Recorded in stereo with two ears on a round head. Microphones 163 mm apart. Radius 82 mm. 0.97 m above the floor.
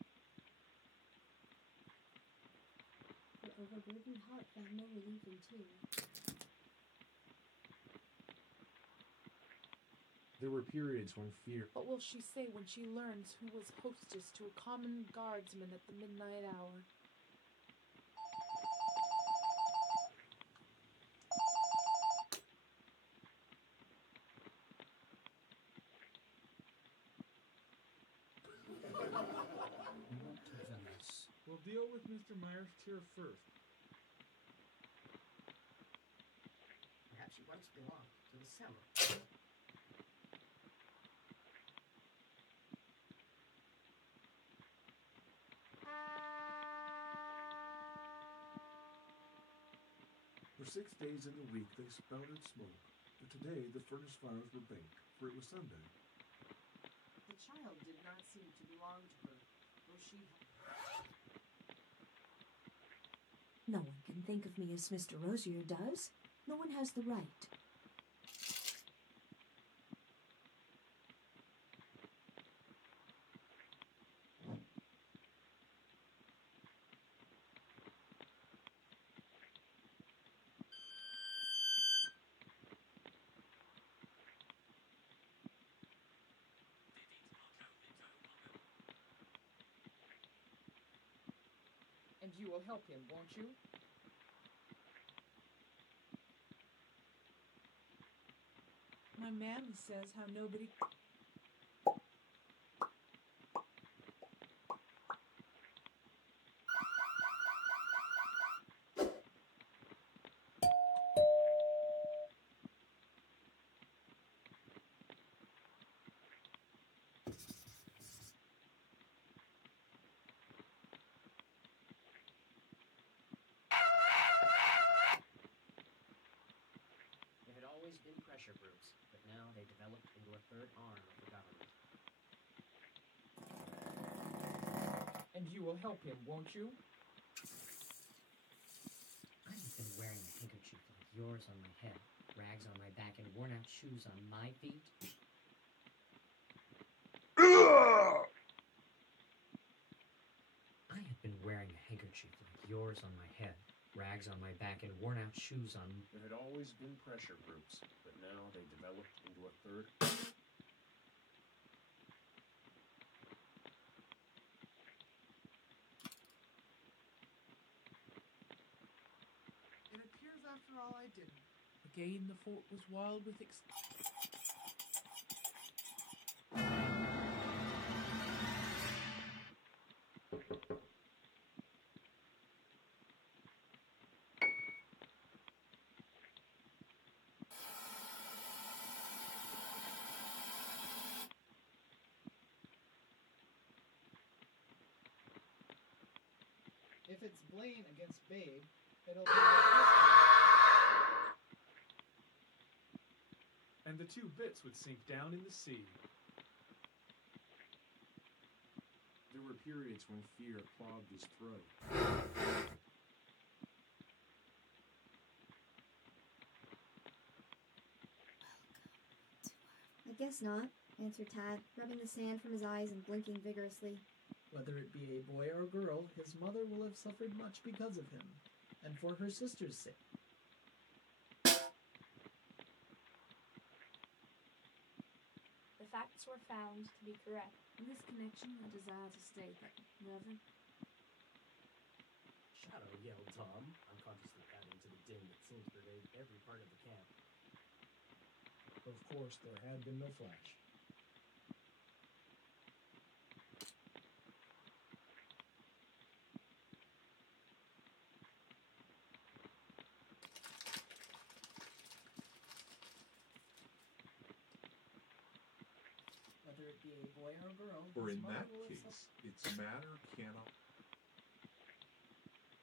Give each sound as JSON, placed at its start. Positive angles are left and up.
{"t": 3.4, "sound": "a woman speaking", "side_deg": 20, "distance_m": 1.1}
{"t": 5.9, "sound": "a crack", "side_deg": -15, "distance_m": 0.5}
{"t": 10.4, "sound": "a man speaking", "side_deg": -15, "distance_m": 0.6}
{"t": 11.8, "sound": "a woman speaking", "side_deg": -25, "distance_m": 0.6}
{"t": 18.2, "sound": "a phone ringing", "side_deg": 0, "distance_m": 1.2}
{"t": 22.3, "sound": "breaking glass", "side_deg": -60, "distance_m": 1.2}
{"t": 28.4, "sound": "laughter", "side_deg": 55, "distance_m": 1.6}
{"t": 30.1, "sound": "a man speaking", "side_deg": 65, "distance_m": 1.8}
{"t": 31.5, "sound": "a man speaking", "side_deg": -60, "distance_m": 0.6}
{"t": 37.1, "sound": "a man speaking", "side_deg": 55, "distance_m": 1.8}
{"t": 39.0, "sound": "tape being pulled", "side_deg": 45, "distance_m": 0.9}
{"t": 45.8, "sound": "a trumpet", "side_deg": 15, "distance_m": 1.6}
{"t": 50.6, "sound": "a man speaking", "side_deg": 60, "distance_m": 1.5}
{"t": 57.3, "sound": "a woman speaking", "side_deg": 10, "distance_m": 1.6}
{"t": 60.5, "sound": "a zipper", "side_deg": 30, "distance_m": 1.1}
{"t": 63.7, "sound": "a woman speaking", "side_deg": -15, "distance_m": 0.7}
{"t": 68.3, "sound": "crumpling", "side_deg": 70, "distance_m": 1.7}
{"t": 74.4, "sound": "a whoosh", "side_deg": -20, "distance_m": 1.4}
{"t": 80.7, "sound": "a violin", "side_deg": 5, "distance_m": 1.8}
{"t": 86.9, "sound": "whispering", "side_deg": 80, "distance_m": 1.1}
{"t": 92.2, "sound": "a woman speaking", "side_deg": 0, "distance_m": 1.0}
{"t": 99.2, "sound": "a woman speaking", "side_deg": -30, "distance_m": 0.6}
{"t": 100.8, "sound": "a pop", "side_deg": 15, "distance_m": 0.7}
{"t": 106.7, "sound": "an alarm", "side_deg": -25, "distance_m": 1.0}
{"t": 109.0, "sound": "a whoosh", "side_deg": 20, "distance_m": 1.4}
{"t": 110.6, "sound": "a doorbell", "side_deg": 30, "distance_m": 1.4}
{"t": 117.3, "sound": "writing", "side_deg": 0, "distance_m": 1.5}
{"t": 123.7, "sound": "a scream", "side_deg": 70, "distance_m": 1.0}
{"t": 127.5, "sound": "a man speaking", "side_deg": 5, "distance_m": 1.5}
{"t": 133.4, "sound": "a zipper", "side_deg": -15, "distance_m": 0.7}
{"t": 135.3, "sound": "a woman speaking", "side_deg": -10, "distance_m": 1.1}
{"t": 137.4, "sound": "a running tap", "side_deg": 55, "distance_m": 1.5}
{"t": 139.4, "sound": "a man speaking", "side_deg": 50, "distance_m": 1.3}
{"t": 145.0, "sound": "a clunk", "side_deg": 0, "distance_m": 0.7}
{"t": 147.4, "sound": "a scream", "side_deg": 15, "distance_m": 0.6}
{"t": 150.9, "sound": "a man speaking", "side_deg": 50, "distance_m": 1.3}
{"t": 156.1, "sound": "a man speaking", "side_deg": 20, "distance_m": 1.4}
{"t": 160.0, "sound": "a snare drum", "side_deg": 75, "distance_m": 1.7}
{"t": 166.0, "sound": "a dropped coin", "side_deg": 25, "distance_m": 0.7}
{"t": 169.9, "sound": "a woman speaking", "side_deg": 75, "distance_m": 1.1}
{"t": 171.8, "sound": "a woman speaking", "side_deg": 45, "distance_m": 0.6}
{"t": 173.7, "sound": "cutlery clinking", "side_deg": 10, "distance_m": 1.6}
{"t": 176.5, "sound": "a chime", "side_deg": 15, "distance_m": 1.5}
{"t": 180.3, "sound": "knocking", "side_deg": 50, "distance_m": 0.7}
{"t": 184.4, "sound": "a piano", "side_deg": 0, "distance_m": 0.6}
{"t": 187.5, "sound": "a hiss", "side_deg": 15, "distance_m": 1.6}
{"t": 197.1, "sound": "a woman speaking", "side_deg": 45, "distance_m": 1.0}
{"t": 199.3, "sound": "a scream", "side_deg": 45, "distance_m": 0.9}
{"t": 203.8, "sound": "a man speaking", "side_deg": 25, "distance_m": 1.2}
{"t": 209.3, "sound": "a man speaking", "side_deg": 0, "distance_m": 1.2}
{"t": 211.8, "sound": "breathing", "side_deg": 15, "distance_m": 1.6}
{"t": 218.4, "sound": "whispering", "side_deg": 65, "distance_m": 1.8}
{"t": 220.1, "sound": "a woman speaking", "side_deg": 55, "distance_m": 1.1}
{"t": 224.5, "sound": "a man speaking", "side_deg": 50, "distance_m": 0.7}
{"t": 231.4, "sound": "a snare drum", "side_deg": -70, "distance_m": 0.8}
{"t": 235.8, "sound": "a woman speaking", "side_deg": 10, "distance_m": 1.4}
{"t": 237.8, "sound": "a woman speaking", "side_deg": 75, "distance_m": 1.4}
{"t": 242.5, "sound": "a man speaking", "side_deg": -25, "distance_m": 1.1}
{"t": 248.8, "sound": "a man speaking", "side_deg": 35, "distance_m": 1.4}
{"t": 253.6, "sound": "crushing", "side_deg": 15, "distance_m": 0.6}
{"t": 260.2, "sound": "crumpling", "side_deg": 25, "distance_m": 1.2}
{"t": 266.4, "sound": "a man speaking", "side_deg": 35, "distance_m": 1.7}
{"t": 267.9, "sound": "a man speaking", "side_deg": 40, "distance_m": 0.9}
{"t": 269.4, "sound": "a gunshot", "side_deg": 60, "distance_m": 1.7}